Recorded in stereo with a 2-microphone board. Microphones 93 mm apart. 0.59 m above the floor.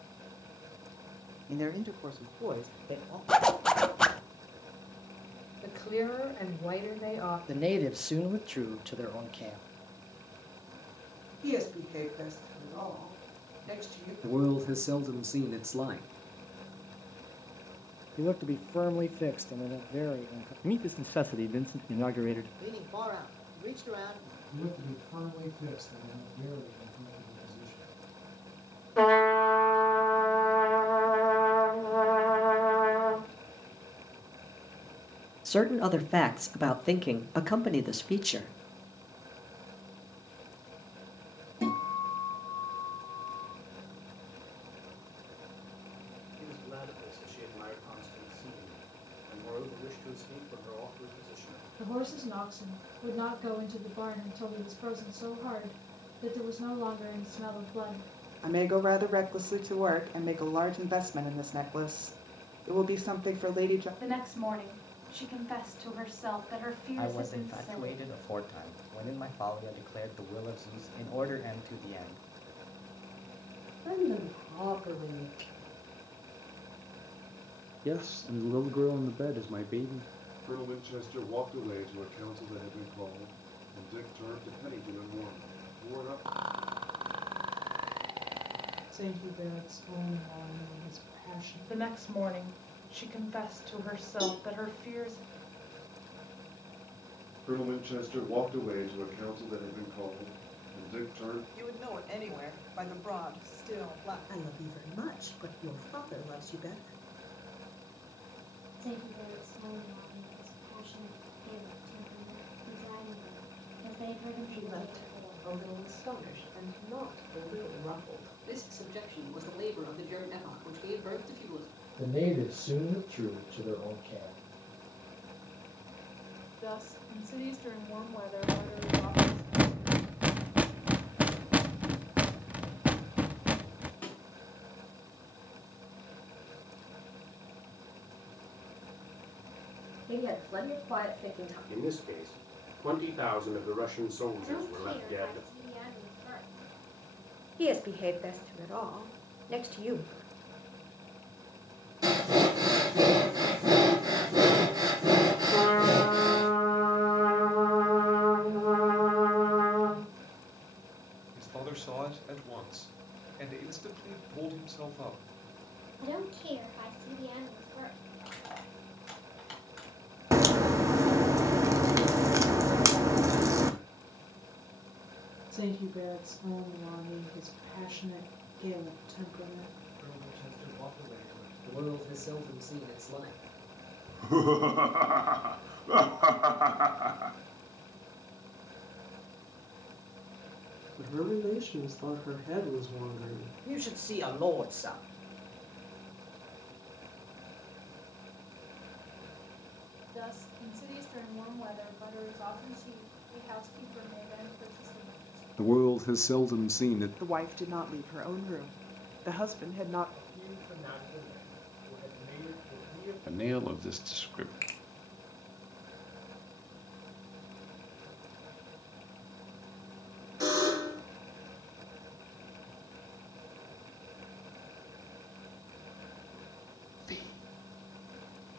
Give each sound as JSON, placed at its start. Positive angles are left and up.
{"t": 1.5, "sound": "a man speaking", "side_deg": -30, "distance_m": 0.8}
{"t": 3.3, "sound": "a zipper", "side_deg": 10, "distance_m": 0.7}
{"t": 5.6, "sound": "a woman speaking", "side_deg": 35, "distance_m": 1.9}
{"t": 7.5, "sound": "a man speaking", "side_deg": -5, "distance_m": 0.9}
{"t": 11.4, "sound": "a woman speaking", "side_deg": -35, "distance_m": 4.5}
{"t": 14.2, "sound": "a man speaking", "side_deg": -30, "distance_m": 1.4}
{"t": 18.2, "sound": "a man speaking", "side_deg": 25, "distance_m": 0.6}
{"t": 20.6, "sound": "a man speaking", "side_deg": 20, "distance_m": 0.5}
{"t": 22.6, "sound": "a man speaking", "side_deg": -50, "distance_m": 1.7}
{"t": 24.5, "sound": "a man speaking", "side_deg": -45, "distance_m": 8.0}
{"t": 29.0, "sound": "a trumpet", "side_deg": 5, "distance_m": 2.5}
{"t": 35.5, "sound": "a man speaking", "side_deg": 0, "distance_m": 1.2}
{"t": 41.6, "sound": "a guitar", "side_deg": -30, "distance_m": 6.0}
{"t": 46.4, "sound": "a man speaking", "side_deg": -40, "distance_m": 7.0}
{"t": 51.8, "sound": "a woman speaking", "side_deg": -50, "distance_m": 5.5}
{"t": 58.4, "sound": "a woman speaking", "side_deg": -55, "distance_m": 1.3}
{"t": 64.0, "sound": "a woman speaking", "side_deg": -10, "distance_m": 3.5}
{"t": 67.0, "sound": "a man speaking", "side_deg": 40, "distance_m": 1.4}
{"t": 73.8, "sound": "a woman speaking", "side_deg": -45, "distance_m": 3.5}
{"t": 75.4, "sound": "a finger snap", "side_deg": -40, "distance_m": 5.0}
{"t": 77.8, "sound": "a man speaking", "side_deg": -30, "distance_m": 0.9}
{"t": 80.5, "sound": "a man speaking", "side_deg": -60, "distance_m": 5.0}
{"t": 86.2, "sound": "a rattle", "side_deg": -70, "distance_m": 0.6}
{"t": 88.9, "sound": "a woman speaking", "side_deg": -45, "distance_m": 1.8}
{"t": 91.7, "sound": "a woman speaking", "side_deg": 0, "distance_m": 3.0}
{"t": 94.2, "sound": "a cowbell", "side_deg": -55, "distance_m": 4.0}
{"t": 97.5, "sound": "a man speaking", "side_deg": -25, "distance_m": 3.5}
{"t": 101.5, "sound": "a woman speaking", "side_deg": -5, "distance_m": 2.5}
{"t": 104.3, "sound": "a woman speaking", "side_deg": 35, "distance_m": 2.5}
{"t": 108.8, "sound": "a woman speaking", "side_deg": -75, "distance_m": 3.0}
{"t": 114.5, "sound": "a woman speaking", "side_deg": -35, "distance_m": 6.5}
{"t": 118.5, "sound": "a man speaking", "side_deg": -35, "distance_m": 5.5}
{"t": 122.0, "sound": "a man speaking", "side_deg": -40, "distance_m": 3.5}
{"t": 126.6, "sound": "a woman speaking", "side_deg": 25, "distance_m": 2.0}
{"t": 128.4, "sound": "a rattle", "side_deg": -15, "distance_m": 0.6}
{"t": 134.0, "sound": "a snare drum", "side_deg": 20, "distance_m": 2.0}
{"t": 140.1, "sound": "a woman speaking", "side_deg": -45, "distance_m": 7.0}
{"t": 141.7, "sound": "a man speaking", "side_deg": -50, "distance_m": 6.5}
{"t": 144.4, "sound": "a woman speaking", "side_deg": -35, "distance_m": 6.0}
{"t": 147.6, "sound": "a woman speaking", "side_deg": -15, "distance_m": 1.8}
{"t": 152.0, "sound": "breathing", "side_deg": -45, "distance_m": 2.5}
{"t": 155.5, "sound": "a trumpet", "side_deg": -20, "distance_m": 6.5}
{"t": 161.3, "sound": "a man speaking", "side_deg": -5, "distance_m": 2.5}
{"t": 166.0, "sound": "a woman speaking", "side_deg": -70, "distance_m": 2.0}
{"t": 168.2, "sound": "crushing", "side_deg": -5, "distance_m": 5.5}
{"t": 170.3, "sound": "a crack", "side_deg": -35, "distance_m": 1.0}
{"t": 175.5, "sound": "a woman speaking", "side_deg": -55, "distance_m": 5.5}
{"t": 180.0, "sound": "a man speaking", "side_deg": -15, "distance_m": 5.0}
{"t": 181.7, "sound": "a man speaking", "side_deg": -35, "distance_m": 7.0}
{"t": 184.1, "sound": "laughter", "side_deg": -45, "distance_m": 1.4}
{"t": 191.0, "sound": "a woman speaking", "side_deg": -35, "distance_m": 4.5}
{"t": 193.7, "sound": "a man speaking", "side_deg": -20, "distance_m": 2.5}
{"t": 200.1, "sound": "a woman speaking", "side_deg": -30, "distance_m": 3.0}
{"t": 205.6, "sound": "a man speaking", "side_deg": 30, "distance_m": 0.6}
{"t": 207.2, "sound": "a woman speaking", "side_deg": -25, "distance_m": 1.0}
{"t": 210.2, "sound": "a man speaking", "side_deg": -45, "distance_m": 7.0}
{"t": 213.3, "sound": "a man speaking", "side_deg": -10, "distance_m": 1.1}
{"t": 214.6, "sound": "a finger snap", "side_deg": 30, "distance_m": 1.2}
{"t": 220.4, "sound": "a buzzer", "side_deg": -40, "distance_m": 7.0}
{"t": 227.0, "sound": "whispering", "side_deg": 40, "distance_m": 0.8}